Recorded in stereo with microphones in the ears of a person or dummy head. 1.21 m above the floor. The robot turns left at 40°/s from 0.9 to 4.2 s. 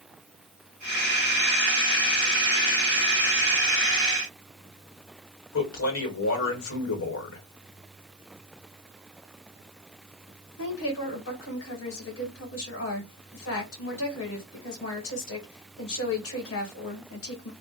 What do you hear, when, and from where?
5.5 s a man speaking: 85° left, 1.2 m
10.6 s a woman speaking: 70° left (ahead or behind), 1.4 m